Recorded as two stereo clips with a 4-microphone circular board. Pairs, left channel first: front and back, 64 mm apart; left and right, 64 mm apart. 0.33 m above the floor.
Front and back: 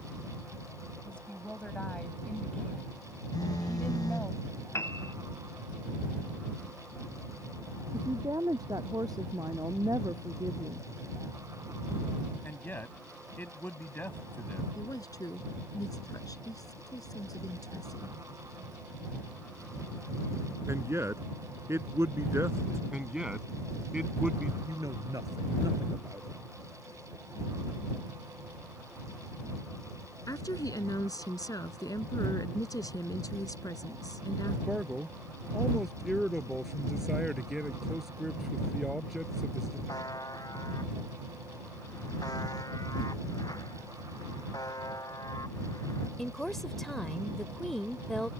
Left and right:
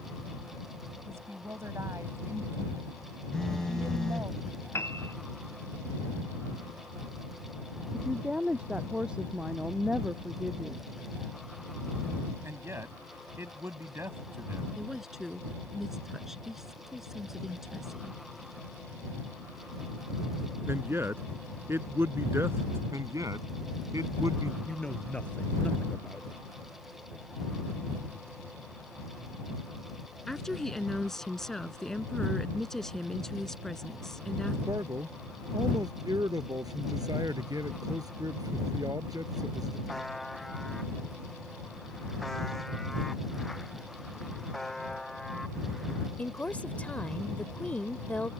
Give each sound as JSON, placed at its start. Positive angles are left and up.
{"t": 1.1, "sound": "a woman speaking", "azimuth_deg": -65}
{"t": 3.3, "sound": "a phone buzzing", "azimuth_deg": 5}
{"t": 4.7, "sound": "a piano", "azimuth_deg": 45}
{"t": 7.9, "sound": "a woman speaking", "azimuth_deg": -165}
{"t": 12.4, "sound": "a man speaking", "azimuth_deg": -50}
{"t": 14.8, "sound": "a woman speaking", "azimuth_deg": -5}
{"t": 20.7, "sound": "a man speaking", "azimuth_deg": -140}
{"t": 22.9, "sound": "a man speaking", "azimuth_deg": -105}
{"t": 24.7, "sound": "a man speaking", "azimuth_deg": 160}
{"t": 30.3, "sound": "a woman speaking", "azimuth_deg": 5}
{"t": 34.7, "sound": "a man speaking", "azimuth_deg": -95}
{"t": 39.9, "sound": "a buzzer", "azimuth_deg": 5}
{"t": 46.2, "sound": "a woman speaking", "azimuth_deg": 80}